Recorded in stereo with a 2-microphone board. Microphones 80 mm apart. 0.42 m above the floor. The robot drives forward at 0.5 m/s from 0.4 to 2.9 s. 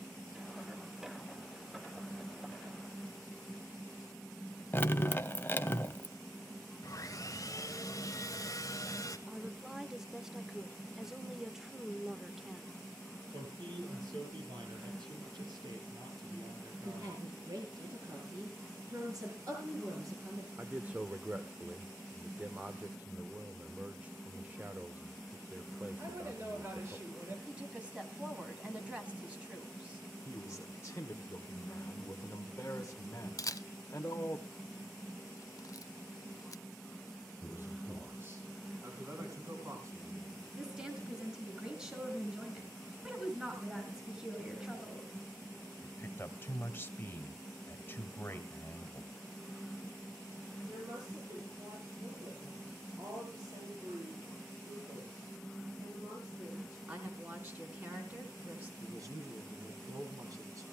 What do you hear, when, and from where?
4.7 s dripping: 30° left (ahead or behind), 0.6 m
6.8 s sawing: 50° left (ahead or behind), 1.1 m
9.3 s a woman speaking: 5° right (ahead or behind), 0.8 m
13.3 s a man speaking: 75° right (ahead or behind), 7.5 m
16.9 s a woman speaking: 55° right (ahead or behind), 6.5 m
20.6 s a man speaking: 20° right (ahead or behind), 0.8 m
26.0 s a woman speaking: 45° right (ahead or behind), 7.5 m
27.5 s a woman speaking: 15° right (ahead or behind), 2.5 m
30.2 s a man speaking: 30° left (ahead or behind), 1.6 m
33.4 s a camera shutter: 50° left (ahead or behind), 0.7 m
37.4 s a man speaking: 30° right (ahead or behind), 5 m
38.8 s a man speaking: 45° right (ahead or behind), 4.5 m
40.5 s a woman speaking: 20° right (ahead or behind), 4 m
45.8 s a man speaking: 30° left (ahead or behind), 1.8 m
50.7 s a woman speaking: 55° right (ahead or behind), 10 m
56.9 s a woman speaking: 30° right (ahead or behind), 4.5 m
58.8 s a man speaking: 45° right (ahead or behind), 3 m